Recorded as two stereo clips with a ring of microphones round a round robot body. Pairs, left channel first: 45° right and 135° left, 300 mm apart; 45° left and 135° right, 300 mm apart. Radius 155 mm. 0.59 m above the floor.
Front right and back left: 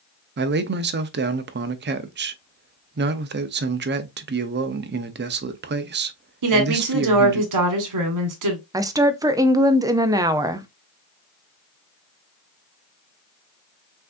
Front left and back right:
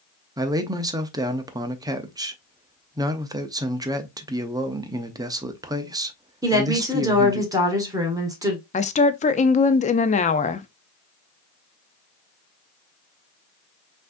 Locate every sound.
0.4 s a man speaking: 155° left, 0.6 m
6.4 s a woman speaking: 145° left, 1.6 m
8.7 s a woman speaking: 70° left, 0.6 m